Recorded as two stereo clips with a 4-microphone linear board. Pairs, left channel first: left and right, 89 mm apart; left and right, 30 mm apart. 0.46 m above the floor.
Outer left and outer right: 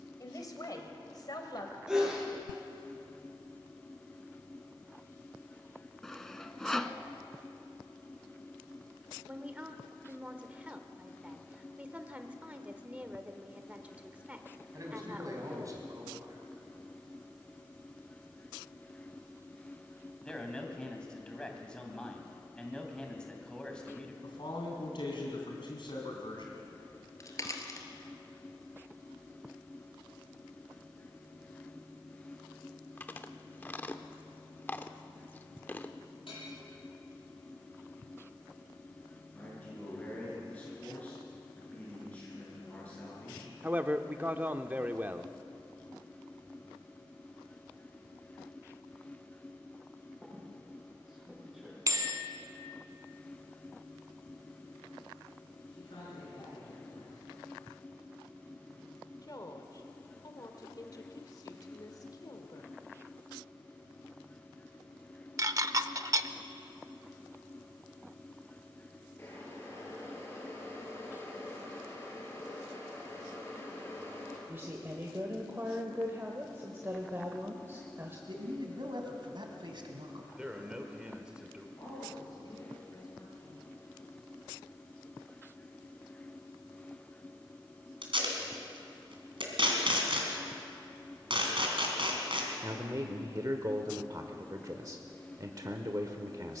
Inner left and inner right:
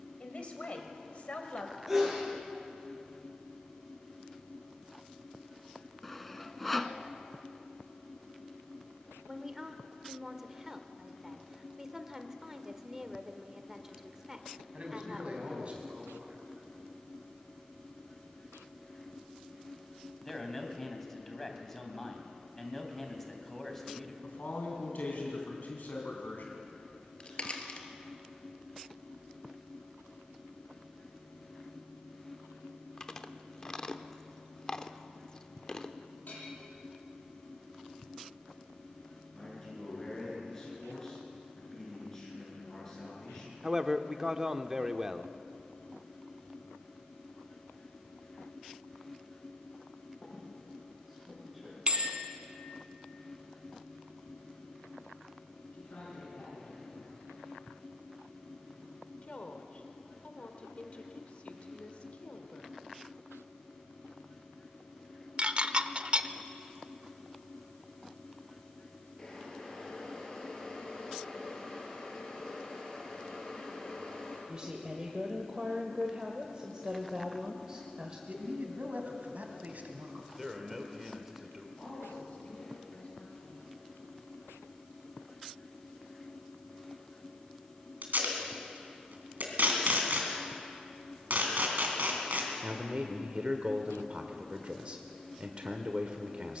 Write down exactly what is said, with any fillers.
In this way, self-love... When we are in want of help, I said, we sometimes find it nearer than we had ventured to expect. And it was and really always well. There are no canons to direct his own mind, and no canons that coerce the reader. The following quotations are from two separate versions. However, we got on very well. You see any good in acquiring good habits instead of bad ones? Asked the However, that place came off. There are no canons to do. Now the maiden hid her gold in the pocket of her dress and turned away from the castle.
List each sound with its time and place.
0.2 s a man speaking: 40° left (ahead or behind), 2.5 m; by 1.8 s 55° left (ahead or behind), 2 m
1.9 s a sneeze: 5° right (ahead or behind), 8.5 m
6.0 s sawing: 5° left (ahead or behind), 1.0 m
9.3 s a woman speaking: 15° right (ahead or behind), 1.3 m
14.7 s a man speaking: 40° right (ahead or behind), 4 m
20.2 s a man speaking: 10° left (ahead or behind), 2.5 m
24.2 s a man speaking: 70° left (ahead or behind), 3 m
26.9 s a crack: 40° left (ahead or behind), 2.5 m
33.0 s chewing: 20° left (ahead or behind), 0.8 m
36.3 s a bell: 75° left (ahead or behind), 9 m
39.3 s a man speaking: 20° left (ahead or behind), 8 m
43.6 s a man speaking: 20° right (ahead or behind), 0.8 m
50.2 s a squeak: 5° right (ahead or behind), 6 m
51.9 s a bell: 40° right (ahead or behind), 1.9 m
55.7 s a man speaking: 80° left, 6 m
59.2 s a woman speaking: 45° left (ahead or behind), 1.7 m
65.4 s dishes clattering: 40° right (ahead or behind), 0.7 m
69.2 s boiling: 30° left (ahead or behind), 5 m
74.5 s a woman speaking: 30° right (ahead or behind), 1.6 m
78.3 s a man speaking: 65° right (ahead or behind), 3 m
80.3 s a man speaking: 10° right (ahead or behind), 1.8 m
81.8 s a man speaking: 50° left (ahead or behind), 8.5 m
88.0 s tape being pulled: 75° right (ahead or behind), 3.5 m
92.6 s a man speaking: 45° right (ahead or behind), 1.3 m